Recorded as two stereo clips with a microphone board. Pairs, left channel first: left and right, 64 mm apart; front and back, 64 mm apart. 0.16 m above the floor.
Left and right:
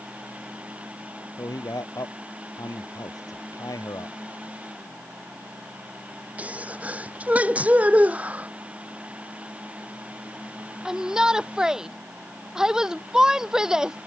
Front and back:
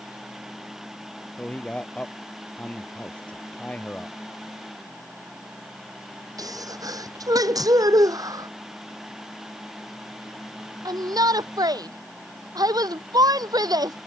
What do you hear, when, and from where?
1.4 s a man speaking: 70° left
6.4 s a sneeze: 160° right
10.8 s a shout: 170° right